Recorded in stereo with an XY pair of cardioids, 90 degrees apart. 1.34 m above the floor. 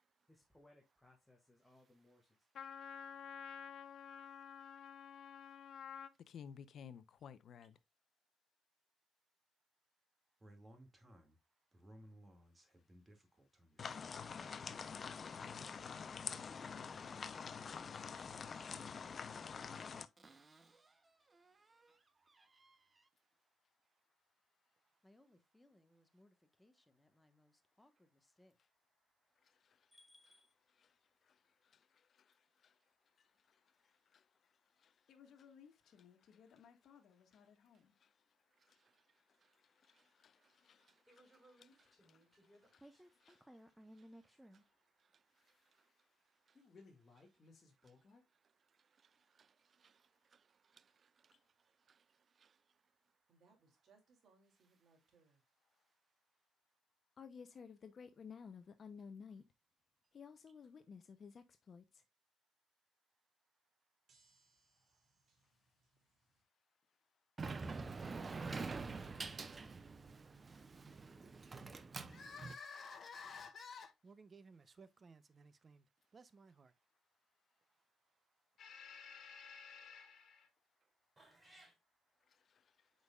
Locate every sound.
0.3 s a man speaking: 5° left, 1.4 m; by 2.5 s straight ahead, 2.5 m
2.5 s a trumpet: 60° left, 0.6 m
6.2 s a woman speaking: 65° left, 0.6 m
10.4 s a man speaking: 30° right, 2 m
13.8 s frying: 40° left, 0.6 m
20.2 s a cupboard door: 35° right, 0.8 m
25.0 s a woman speaking: 5° left, 1.2 m
29.9 s a bell: straight ahead, 0.9 m
35.1 s a woman speaking: 65° left, 1.6 m
41.1 s a woman speaking: 5° right, 5 m
42.8 s a woman speaking: 10° right, 0.8 m
46.5 s a man speaking: 30° left, 2.0 m
53.3 s a woman speaking: 65° right, 2.5 m
57.2 s a woman speaking: 45° left, 0.7 m
64.1 s a chime: 70° right, 2.5 m
67.4 s a sliding door: 40° right, 0.6 m
72.1 s crying: 45° left, 1.6 m
74.0 s a man speaking: 45° right, 0.6 m
78.6 s an alarm: 60° left, 1.4 m
81.2 s a cat meowing: 25° right, 2.5 m